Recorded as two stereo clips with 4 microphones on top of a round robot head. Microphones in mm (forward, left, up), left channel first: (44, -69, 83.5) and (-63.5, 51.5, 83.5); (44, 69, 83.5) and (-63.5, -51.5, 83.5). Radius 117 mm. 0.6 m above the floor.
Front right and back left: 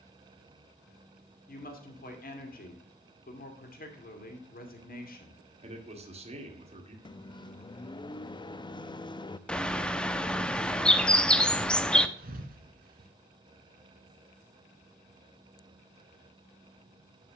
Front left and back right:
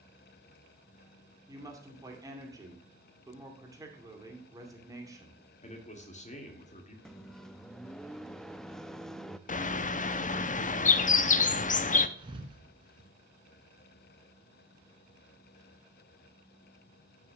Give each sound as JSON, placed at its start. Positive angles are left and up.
{"t": 1.5, "sound": "a woman speaking", "azimuth_deg": -65, "distance_m": 2.5}
{"t": 5.6, "sound": "a man speaking", "azimuth_deg": 85, "distance_m": 2.0}
{"t": 7.0, "sound": "a microwave", "azimuth_deg": -35, "distance_m": 0.6}
{"t": 9.5, "sound": "a bird", "azimuth_deg": 35, "distance_m": 0.8}
{"t": 12.2, "sound": "a thud", "azimuth_deg": 165, "distance_m": 1.8}